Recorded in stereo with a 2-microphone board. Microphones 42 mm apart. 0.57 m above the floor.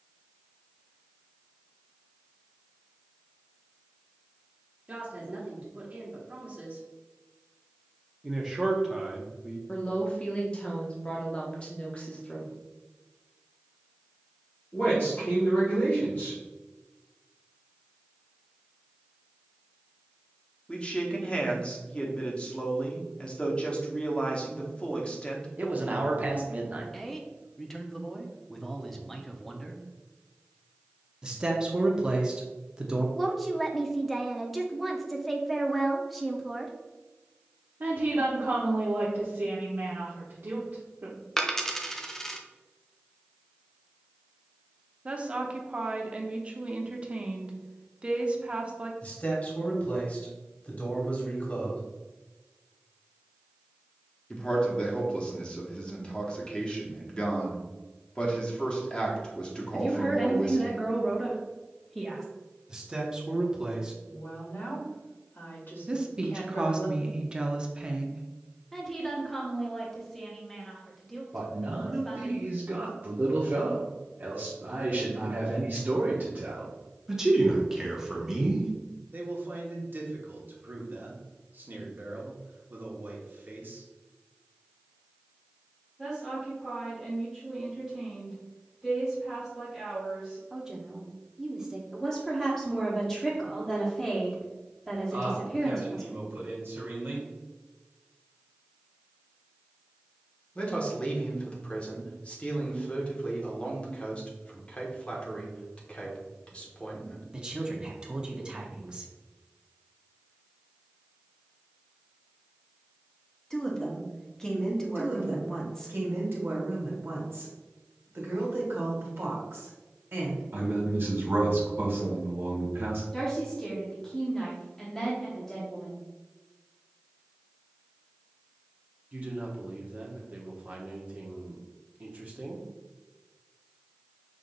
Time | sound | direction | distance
4.9 | a woman speaking | 30° right (ahead or behind) | 1.2 m
8.2 | a man speaking | 10° right (ahead or behind) | 0.6 m
9.7 | a woman speaking | 30° left (ahead or behind) | 0.7 m
14.7 | a man speaking | 40° left (ahead or behind) | 1.5 m
20.7 | a man speaking | 30° left (ahead or behind) | 0.9 m
25.6 | a man speaking | 40° right (ahead or behind) | 0.9 m
26.9 | a man speaking | 5° left (ahead or behind) | 0.7 m
31.2 | a man speaking | 15° right (ahead or behind) | 0.7 m
33.1 | a woman speaking | centre (ahead or behind) | 0.6 m
37.8 | a woman speaking | 50° right (ahead or behind) | 1.0 m
41.4 | a dropped coin | 10° left (ahead or behind) | 0.5 m
45.0 | a woman speaking | 25° right (ahead or behind) | 0.8 m
49.0 | a man speaking | 35° left (ahead or behind) | 1.2 m
54.3 | a man speaking | 25° left (ahead or behind) | 1.1 m
59.7 | a woman speaking | 5° left (ahead or behind) | 0.7 m
62.7 | a man speaking | 15° right (ahead or behind) | 1.1 m
64.0 | a woman speaking | 55° left (ahead or behind) | 1.7 m
65.9 | a woman speaking | 20° right (ahead or behind) | 0.7 m
68.7 | a woman speaking | 5° left (ahead or behind) | 1.0 m
71.3 | a man speaking | 45° right (ahead or behind) | 0.9 m
77.1 | a man speaking | 10° right (ahead or behind) | 1.0 m
79.1 | a man speaking | 50° right (ahead or behind) | 1.1 m
86.0 | a woman speaking | 10° left (ahead or behind) | 1.9 m
90.5 | a woman speaking | 15° right (ahead or behind) | 1.1 m
91.9 | a woman speaking | 5° left (ahead or behind) | 1.0 m
95.1 | a man speaking | 55° right (ahead or behind) | 2 m
100.5 | a man speaking | 30° left (ahead or behind) | 1.3 m
107.3 | a woman speaking | 20° right (ahead or behind) | 0.8 m
113.5 | a woman speaking | 15° left (ahead or behind) | 0.9 m
115.0 | a woman speaking | 65° right (ahead or behind) | 1.7 m
120.5 | a man speaking | 60° right (ahead or behind) | 1.5 m
123.1 | a woman speaking | 15° left (ahead or behind) | 0.9 m
129.1 | a man speaking | 35° right (ahead or behind) | 0.8 m